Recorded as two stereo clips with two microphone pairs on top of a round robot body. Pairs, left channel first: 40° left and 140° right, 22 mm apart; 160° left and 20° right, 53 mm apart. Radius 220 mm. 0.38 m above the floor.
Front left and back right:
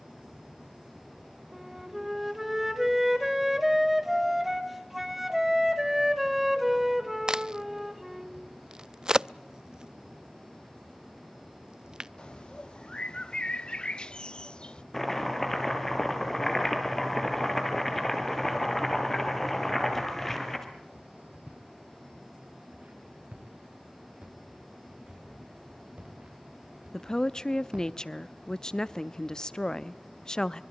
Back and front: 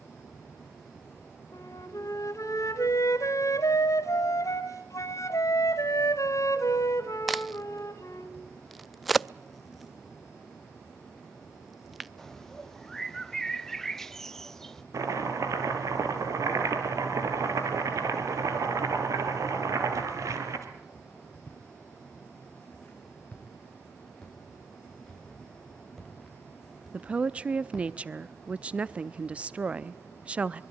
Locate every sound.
1.5 s a flute: 135° left, 1.2 m
7.3 s a crack: 100° right, 0.6 m
12.2 s a bird: 70° left, 0.7 m
14.9 s chopping: 45° right, 2.5 m
21.5 s footsteps: 145° right, 5 m; by 27.9 s 105° right, 6.5 m
26.9 s a woman speaking: 10° left, 0.9 m